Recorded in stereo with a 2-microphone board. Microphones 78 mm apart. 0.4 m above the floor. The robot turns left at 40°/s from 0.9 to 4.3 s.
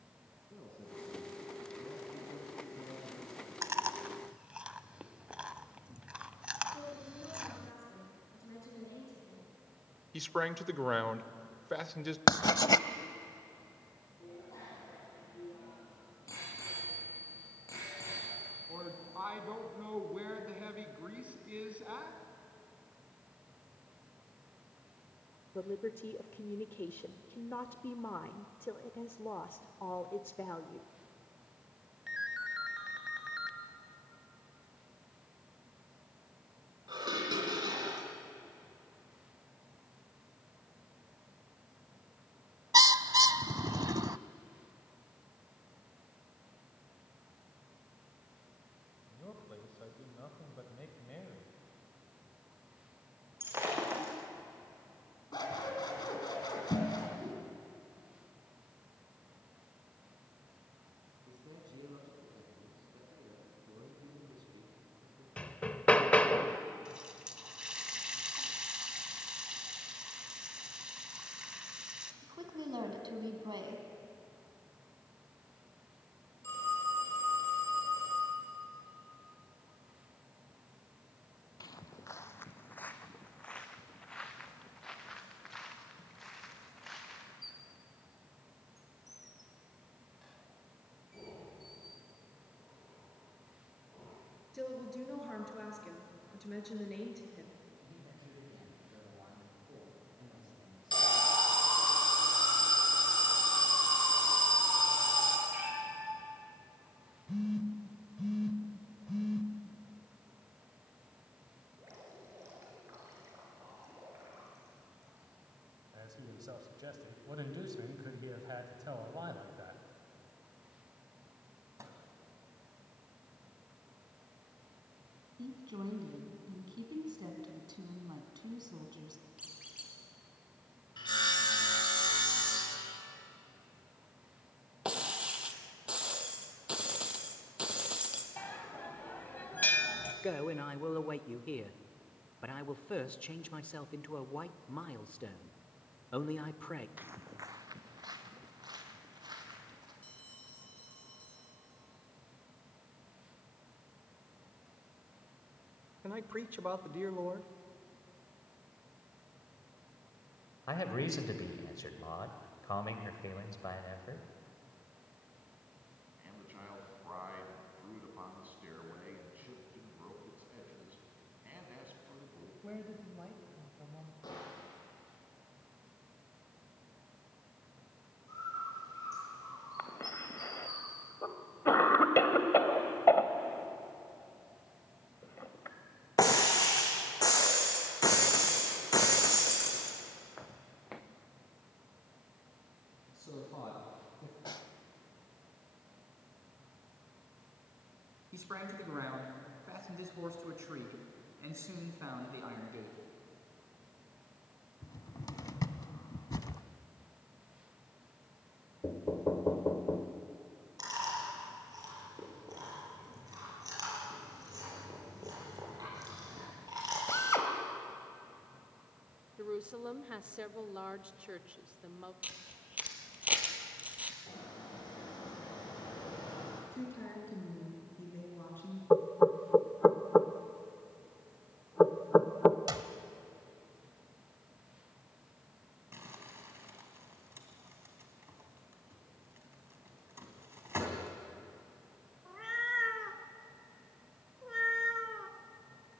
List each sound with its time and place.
0.5 s a man speaking: 165° left, 3.5 m; by 3.5 s 60° left, 3.5 m
3.6 s chewing: 40° right (ahead or behind), 0.7 m; by 7.7 s 15° right (ahead or behind), 0.7 m
6.7 s a woman speaking: 45° left (ahead or behind), 7 m
10.1 s a man speaking: centre (ahead or behind), 0.9 m
12.3 s writing: 55° left (ahead or behind), 0.8 m
14.2 s a bicycle bell: 40° left (ahead or behind), 9 m
18.7 s a woman speaking: 15° right (ahead or behind), 3 m
25.6 s a woman speaking: 25° left (ahead or behind), 0.9 m
32.1 s a ringtone: 10° right (ahead or behind), 1.6 m
36.9 s dishes clattering: 65° right (ahead or behind), 3 m
42.7 s a bird: 50° right (ahead or behind), 0.6 m
49.1 s a man speaking: 15° left (ahead or behind), 1.9 m
53.4 s breaking glass: 30° right (ahead or behind), 6.5 m
55.3 s scissors: 60° left (ahead or behind), 4 m
57.2 s a whoosh: 65° right (ahead or behind), 3 m
61.3 s a man speaking: 65° right (ahead or behind), 4.5 m
65.4 s hammering: 15° left (ahead or behind), 0.8 m
66.8 s a running tap: 10° right (ahead or behind), 1.7 m
72.2 s a woman speaking: 70° right (ahead or behind), 3.5 m
76.4 s a phone ringing: 35° left (ahead or behind), 7 m
81.6 s footsteps: 60° left (ahead or behind), 0.8 m; by 87.3 s centre (ahead or behind), 5.5 m
87.4 s a squeak: 5° right (ahead or behind), 1.9 m
91.1 s breathing: 15° left (ahead or behind), 6.5 m
94.5 s a woman speaking: 5° left (ahead or behind), 5.5 m
97.8 s a man speaking: 70° right (ahead or behind), 9.5 m
100.9 s an alarm: 80° left, 5.5 m
105.5 s a cat meowing: 25° right (ahead or behind), 6 m
107.3 s a phone buzzing: 5° right (ahead or behind), 1.7 m
111.8 s dripping: 40° right (ahead or behind), 6 m
115.9 s a man speaking: 60° right (ahead or behind), 2.5 m
121.8 s a microwave: 40° right (ahead or behind), 2.5 m
125.4 s a woman speaking: 65° right (ahead or behind), 3.5 m
129.4 s a squeak: 15° right (ahead or behind), 3.5 m
131.0 s sawing: 75° left (ahead or behind), 3.5 m
134.8 s breaking glass: 15° right (ahead or behind), 1.9 m
138.4 s a bell: 25° left (ahead or behind), 2 m
140.2 s a man speaking: 15° left (ahead or behind), 0.8 m
147.0 s footsteps: 20° right (ahead or behind), 0.6 m; by 149.9 s 65° right (ahead or behind), 4.5 m
150.0 s a bell: 20° left (ahead or behind), 4.5 m
156.0 s a man speaking: 25° right (ahead or behind), 0.9 m
160.7 s a man speaking: 50° left (ahead or behind), 2 m
166.2 s a man speaking: 20° right (ahead or behind), 4 m
172.6 s a woman speaking: 5° right (ahead or behind), 2 m
174.2 s a gunshot: 55° left (ahead or behind), 7.5 m
178.3 s a bird: 45° left (ahead or behind), 8.5 m
179.8 s a cough: 35° left (ahead or behind), 2 m
186.2 s breaking glass: 50° left (ahead or behind), 4 m
190.4 s footsteps: 5° right (ahead or behind), 2 m
193.1 s a man speaking: 55° left (ahead or behind), 4.5 m
194.4 s a snare drum: 70° left (ahead or behind), 1.1 m
198.3 s a man speaking: 35° right (ahead or behind), 4 m
204.8 s a cupboard door: 55° left (ahead or behind), 0.8 m
208.8 s knocking: 30° left (ahead or behind), 1.3 m
210.8 s chewing: 55° right (ahead or behind), 9 m
217.1 s a drill: 40° left (ahead or behind), 2.5 m
219.4 s a woman speaking: 15° right (ahead or behind), 0.8 m
222.2 s a camera shutter: 20° right (ahead or behind), 2.5 m
224.3 s a squeak: 70° left (ahead or behind), 7.5 m
226.7 s a woman speaking: 30° left (ahead or behind), 6.5 m
228.9 s knocking: 20° left (ahead or behind), 0.7 m
232.7 s a clap: 60° right (ahead or behind), 1.3 m
235.9 s crumpling: 35° right (ahead or behind), 3 m
242.2 s a cat meowing: 10° right (ahead or behind), 1.5 m